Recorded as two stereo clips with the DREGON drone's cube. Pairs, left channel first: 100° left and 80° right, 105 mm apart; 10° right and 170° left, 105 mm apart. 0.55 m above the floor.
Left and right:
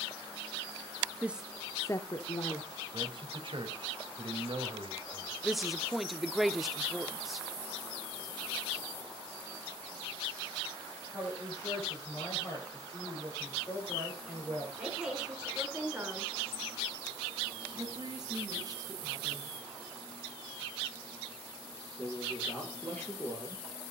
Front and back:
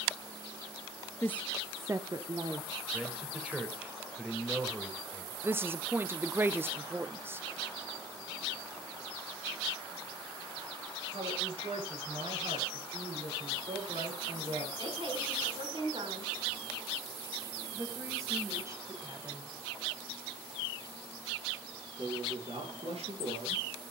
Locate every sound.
1.2 s a woman speaking: 35° right, 0.6 m; by 2.8 s 135° left, 1.3 m
2.9 s a man speaking: 110° right, 2.5 m
5.4 s a woman speaking: 165° right, 0.6 m
11.1 s a woman speaking: 165° left, 8 m
14.8 s a woman speaking: 160° right, 6 m
17.7 s a woman speaking: 130° right, 3.5 m
22.0 s a man speaking: 175° left, 8.5 m